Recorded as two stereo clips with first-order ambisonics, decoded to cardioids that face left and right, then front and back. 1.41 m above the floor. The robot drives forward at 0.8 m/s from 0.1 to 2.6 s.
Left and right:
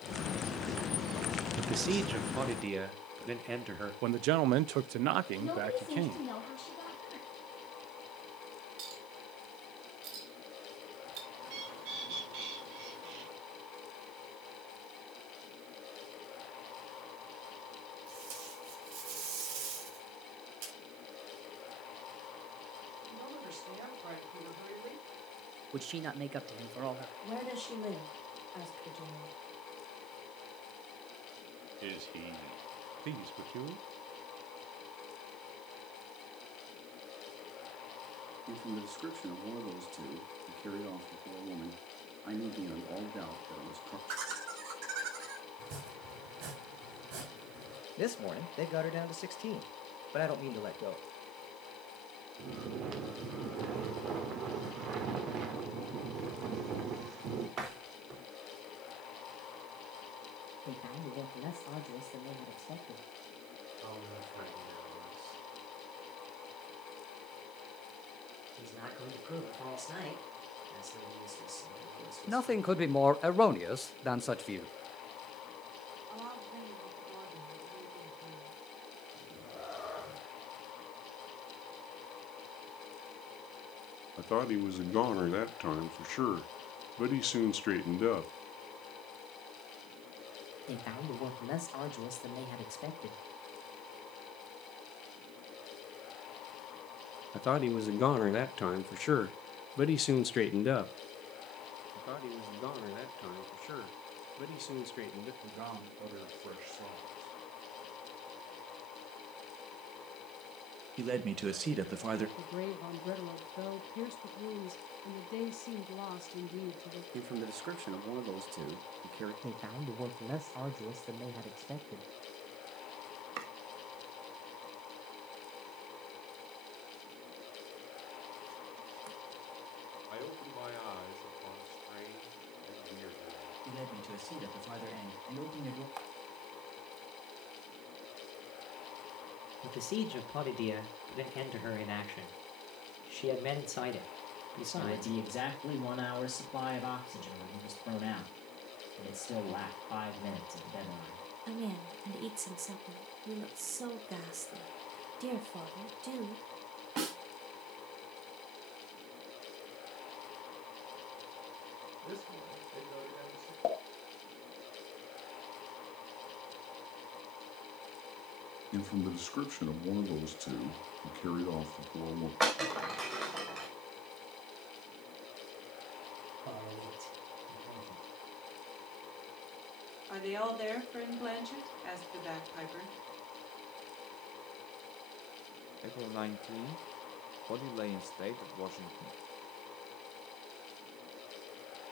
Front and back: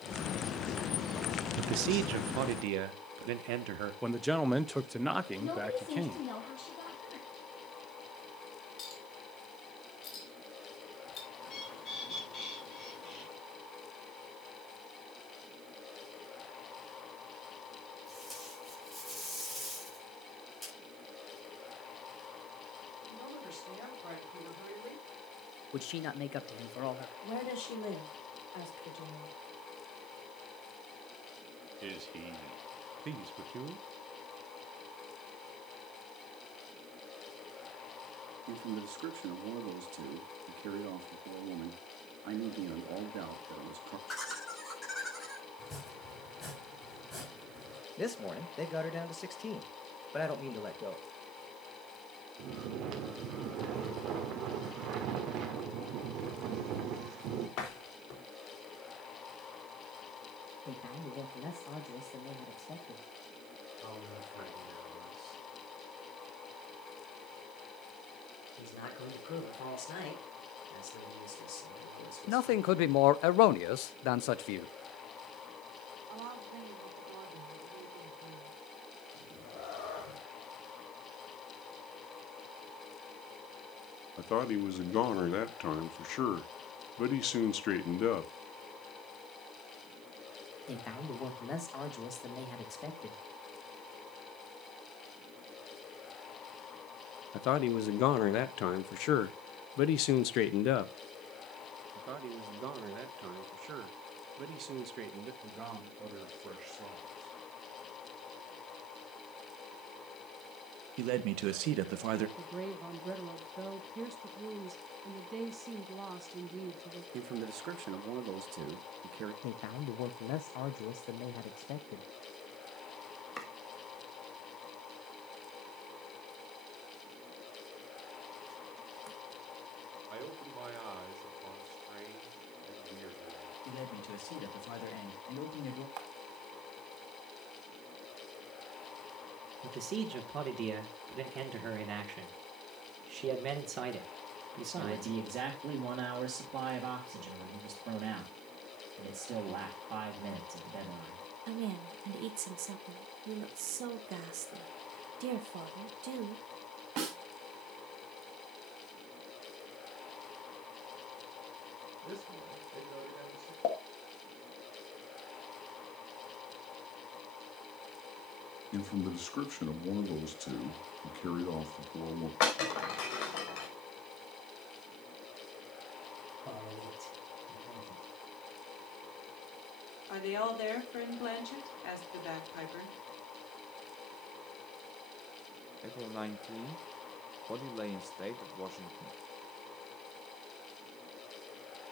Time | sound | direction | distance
1.6 | a man speaking | 145° right | 0.5 m
4.0 | a man speaking | 90° right | 0.6 m
5.4 | a woman speaking | 35° left | 2 m
8.8 | a clink | 55° right | 3.5 m
11.4 | a bird | 65° right | 7.5 m
18.1 | tape being pulled | 80° right | 6.5 m
23.1 | a man speaking | 60° right | 7.5 m
25.7 | a man speaking | 30° right | 0.9 m
27.2 | a woman speaking | 10° left | 3.5 m
31.8 | a man speaking | 115° right | 0.8 m
38.5 | a man speaking | 165° right | 2.5 m
44.1 | laughter | 75° right | 7 m
45.6 | chopping | 75° right | 9 m
48.0 | a man speaking | 70° left | 1.3 m
52.4 | snoring | 140° right | 2.0 m
57.6 | a door slam | 30° right | 3.5 m
60.6 | a man speaking | 60° left | 1.6 m
63.8 | a man speaking | 75° right | 8.5 m
68.6 | a man speaking | straight ahead | 4.5 m
72.3 | a man speaking | 10° left | 0.6 m
76.1 | a woman speaking | 160° right | 3.5 m
79.1 | a cat meowing | 15° left | 3 m
84.2 | a man speaking | 45° left | 1.1 m
90.7 | a man speaking | 65° left | 2.0 m
97.3 | a man speaking | 30° left | 0.7 m
102.0 | a man speaking | 125° left | 1.2 m
105.4 | a man speaking | 110° right | 2.5 m
111.0 | a man speaking | 155° right | 1.0 m
112.4 | a woman speaking | 105° left | 1.2 m
117.1 | a man speaking | 135° right | 1.1 m
119.4 | a man speaking | 5° right | 0.7 m
123.4 | chopping | 80° right | 1.8 m
130.1 | a man speaking | 115° left | 2.5 m
133.7 | a man speaking | 15° right | 2.5 m
136.0 | a camera shutter | 150° right | 2.5 m
139.6 | a man speaking | 120° left | 1.7 m
144.8 | a man speaking | 130° left | 1.9 m
151.5 | a woman speaking | 155° right | 2.0 m
157.0 | a snare drum | 145° right | 5 m
162.0 | a man speaking | 110° right | 6 m
163.6 | a pop | 35° left | 2.0 m
168.7 | a man speaking | 55° left | 1.7 m
172.4 | breaking glass | 15° right | 4.5 m
176.4 | a man speaking | 80° right | 5 m
180.1 | a woman speaking | 5° left | 3 m
185.8 | a man speaking | 85° left | 0.6 m